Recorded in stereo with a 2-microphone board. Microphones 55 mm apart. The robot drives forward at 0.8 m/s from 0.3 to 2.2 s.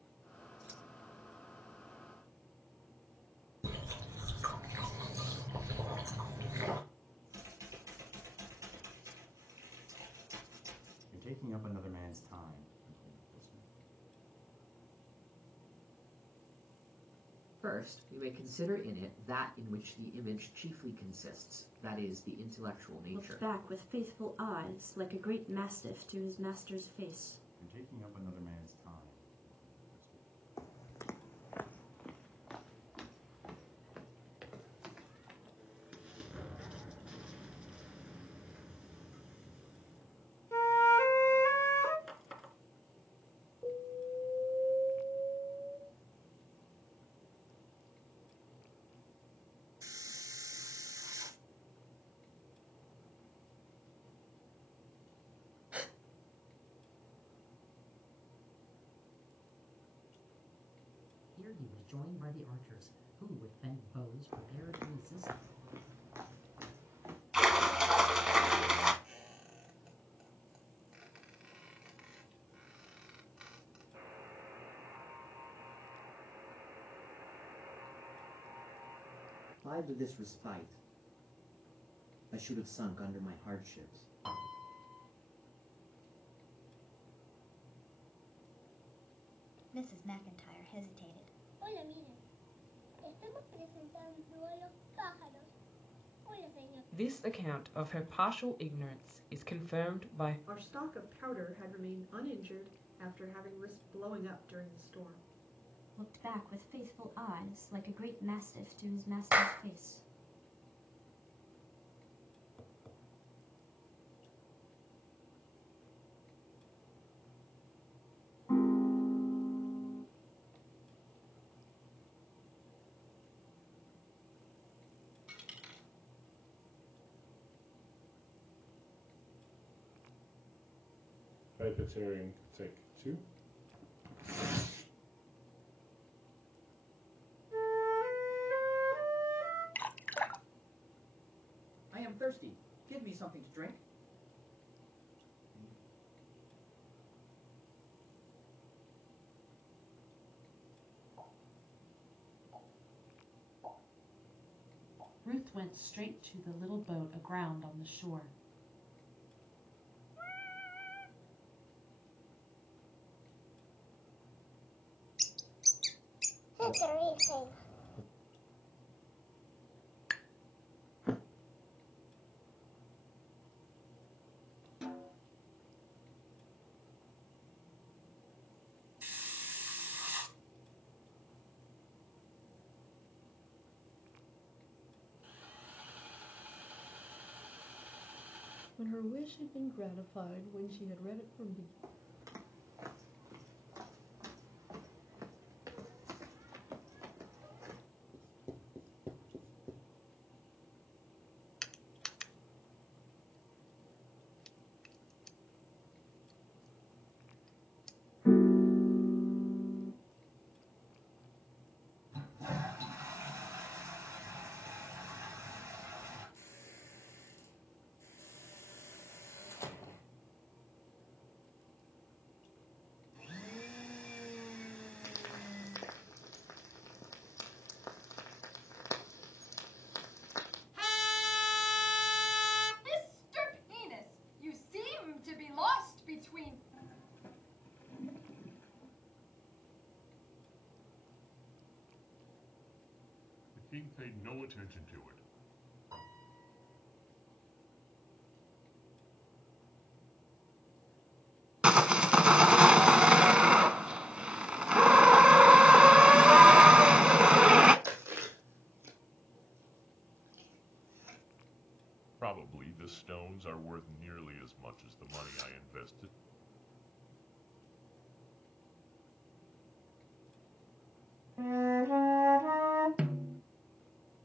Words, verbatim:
You're taking up another man's time. First, we may consider in it that in which the image chiefly consists, that is, the intellectual nature. Look back with faithful eyes, like a great mastiff to his master's face. You're taking up another man's time. Here he was joined by the archers, who, with bent bows, prepared to resist him. Plied with this respite, I should have sunk under my hardships. Missus McIntyre hesitated. Hola, miren. Estamos presentando a los pájaros. Hola, señor. This account of her partial ignorance is confirmed by our stock of powder had remained uninjured after having risked blowing up during the storm. Looked back with faithful eyes, like a great mastiff to his master's face. Hypotarian, take two. I am thirsty. Give me something to drink. Ruth went straight to the little boat aground on the shore. When her wish had been gratified, when she had read it from the between the king paid no attention to it. Probably the stones are worth nearly as much as the money I invested.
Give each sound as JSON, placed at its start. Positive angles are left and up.
{"t": 0.6, "sound": "scissors", "side_deg": -35, "distance_m": 4.5}
{"t": 3.6, "sound": "chewing", "side_deg": -70, "distance_m": 4.0}
{"t": 7.3, "sound": "typing on a keyboard", "side_deg": -75, "distance_m": 4.5}
{"t": 11.1, "sound": "a man speaking", "side_deg": -55, "distance_m": 3.0}
{"t": 17.6, "sound": "a man speaking", "side_deg": -50, "distance_m": 3.5}
{"t": 23.1, "sound": "a woman speaking", "side_deg": -45, "distance_m": 3.0}
{"t": 27.6, "sound": "a man speaking", "side_deg": -45, "distance_m": 2.0}
{"t": 30.6, "sound": "footsteps", "side_deg": 75, "distance_m": 1.1}
{"t": 35.6, "sound": "an explosion", "side_deg": -20, "distance_m": 2.5}
{"t": 40.5, "sound": "a flute", "side_deg": 55, "distance_m": 0.9}
{"t": 42.1, "sound": "a running tap", "side_deg": 0, "distance_m": 2.5}
{"t": 43.6, "sound": "an alarm", "side_deg": 10, "distance_m": 2.5}
{"t": 49.8, "sound": "a hiss", "side_deg": -85, "distance_m": 0.7}
{"t": 55.7, "sound": "a gasp", "side_deg": -25, "distance_m": 1.3}
{"t": 61.4, "sound": "a man speaking", "side_deg": -10, "distance_m": 4.0}
{"t": 64.3, "sound": "footsteps", "side_deg": -65, "distance_m": 1.6}
{"t": 67.3, "sound": "a splash", "side_deg": -10, "distance_m": 1.2}
{"t": 69.0, "sound": "a squeak", "side_deg": -15, "distance_m": 3.5}
{"t": 73.9, "sound": "a buzzer", "side_deg": -55, "distance_m": 2.5}
{"t": 79.6, "sound": "a man speaking", "side_deg": -70, "distance_m": 5.0}
{"t": 84.2, "sound": "a piano", "side_deg": -5, "distance_m": 3.5}
{"t": 89.7, "sound": "a woman speaking", "side_deg": 20, "distance_m": 1.2}
{"t": 91.6, "sound": "a child speaking", "side_deg": -35, "distance_m": 1.2}
{"t": 96.9, "sound": "a woman speaking", "side_deg": 5, "distance_m": 1.0}
{"t": 100.5, "sound": "a woman speaking", "side_deg": -30, "distance_m": 4.5}
{"t": 106.0, "sound": "a woman speaking", "side_deg": -50, "distance_m": 3.0}
{"t": 109.3, "sound": "a clap", "side_deg": -30, "distance_m": 1.4}
{"t": 112.6, "sound": "tapping", "side_deg": 10, "distance_m": 1.5}
{"t": 118.5, "sound": "a piano", "side_deg": 60, "distance_m": 1.4}
{"t": 125.3, "sound": "a dropped coin", "side_deg": -15, "distance_m": 4.0}
{"t": 131.6, "sound": "tearing paper", "side_deg": -55, "distance_m": 3.0}
{"t": 137.5, "sound": "a flute", "side_deg": -65, "distance_m": 3.5}
{"t": 139.8, "sound": "dripping", "side_deg": 35, "distance_m": 0.5}
{"t": 141.9, "sound": "a man speaking", "side_deg": -55, "distance_m": 4.5}
{"t": 145.5, "sound": "breathing", "side_deg": -50, "distance_m": 4.0}
{"t": 151.2, "sound": "a pop", "side_deg": -20, "distance_m": 3.0}
{"t": 155.2, "sound": "a woman speaking", "side_deg": -30, "distance_m": 2.5}
{"t": 160.2, "sound": "singing", "side_deg": 30, "distance_m": 2.0}
{"t": 165.2, "sound": "a bird", "side_deg": 0, "distance_m": 1.0}
{"t": 166.6, "sound": "a child speaking", "side_deg": 25, "distance_m": 0.5}
{"t": 170.1, "sound": "tapping", "side_deg": 10, "distance_m": 0.6}
{"t": 174.8, "sound": "a snare drum", "side_deg": -10, "distance_m": 4.0}
{"t": 179.0, "sound": "a hiss", "side_deg": -35, "distance_m": 2.5}
{"t": 185.2, "sound": "sawing", "side_deg": -30, "distance_m": 2.0}
{"t": 188.8, "sound": "a woman speaking", "side_deg": 20, "distance_m": 1.0}
{"t": 191.8, "sound": "footsteps", "side_deg": -70, "distance_m": 5.0}
{"t": 198.1, "sound": "writing", "side_deg": -40, "distance_m": 3.0}
{"t": 201.6, "sound": "crushing", "side_deg": 10, "distance_m": 0.7}
{"t": 208.2, "sound": "a piano", "side_deg": 45, "distance_m": 2.0}
{"t": 212.1, "sound": "a toilet flushing", "side_deg": -55, "distance_m": 5.0}
{"t": 216.4, "sound": "a squeak", "side_deg": 55, "distance_m": 1.7}
{"t": 223.2, "sound": "a blender", "side_deg": 20, "distance_m": 2.0}
{"t": 225.0, "sound": "frying", "side_deg": 65, "distance_m": 1.7}
{"t": 230.8, "sound": "a trumpet", "side_deg": -10, "distance_m": 3.0}
{"t": 232.8, "sound": "a shout", "side_deg": 0, "distance_m": 3.0}
{"t": 236.7, "sound": "a toilet flushing", "side_deg": 40, "distance_m": 1.9}
{"t": 243.6, "sound": "a man speaking", "side_deg": 25, "distance_m": 1.8}
{"t": 245.9, "sound": "a piano", "side_deg": -85, "distance_m": 4.5}
{"t": 251.6, "sound": "sawing", "side_deg": -20, "distance_m": 0.6}
{"t": 257.9, "sound": "chewing", "side_deg": -45, "distance_m": 2.5}
{"t": 262.2, "sound": "a man speaking", "side_deg": -5, "distance_m": 1.0}
{"t": 265.1, "sound": "a camera shutter", "side_deg": -80, "distance_m": 4.5}
{"t": 271.4, "sound": "a flute", "side_deg": -50, "distance_m": 1.9}
{"t": 273.0, "sound": "a snare drum", "side_deg": -20, "distance_m": 0.8}